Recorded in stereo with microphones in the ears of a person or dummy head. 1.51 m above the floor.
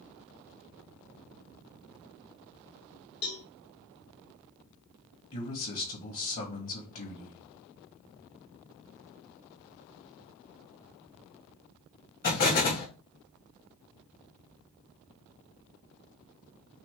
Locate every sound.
3.2 s a cowbell: 60° left (ahead or behind), 1.2 m
5.3 s a man speaking: 40° left (ahead or behind), 1.7 m
12.2 s an explosion: 45° left (ahead or behind), 1.8 m